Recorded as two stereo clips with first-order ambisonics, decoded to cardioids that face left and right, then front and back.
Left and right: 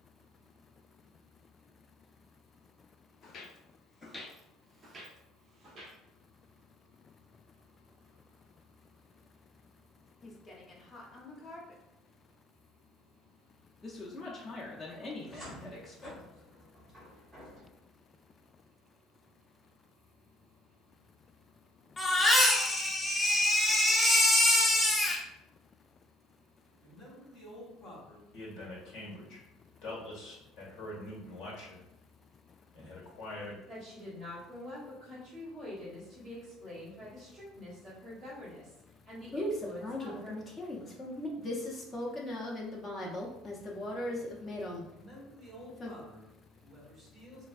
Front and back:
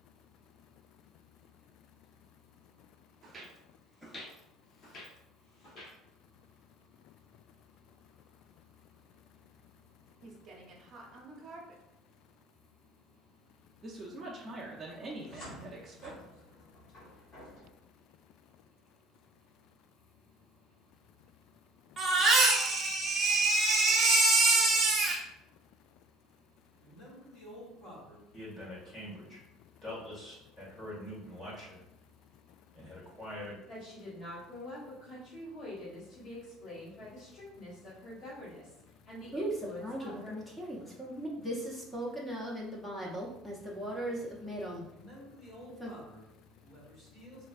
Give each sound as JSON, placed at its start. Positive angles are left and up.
{"t": 3.2, "sound": "footsteps", "azimuth_deg": 120, "distance_m": 0.7}
{"t": 10.2, "sound": "a woman speaking", "azimuth_deg": 140, "distance_m": 0.7}
{"t": 13.8, "sound": "a woman speaking", "azimuth_deg": 125, "distance_m": 0.6}
{"t": 15.1, "sound": "a cupboard door", "azimuth_deg": -10, "distance_m": 1.5}
{"t": 22.0, "sound": "a baby crying", "azimuth_deg": 130, "distance_m": 0.7}
{"t": 26.8, "sound": "a man speaking", "azimuth_deg": 30, "distance_m": 1.4}
{"t": 28.3, "sound": "a man speaking", "azimuth_deg": 60, "distance_m": 1.8}
{"t": 33.7, "sound": "a woman speaking", "azimuth_deg": -10, "distance_m": 1.6}
{"t": 39.3, "sound": "a woman speaking", "azimuth_deg": 70, "distance_m": 0.6}
{"t": 41.4, "sound": "a woman speaking", "azimuth_deg": 60, "distance_m": 0.6}
{"t": 44.9, "sound": "a man speaking", "azimuth_deg": -25, "distance_m": 1.4}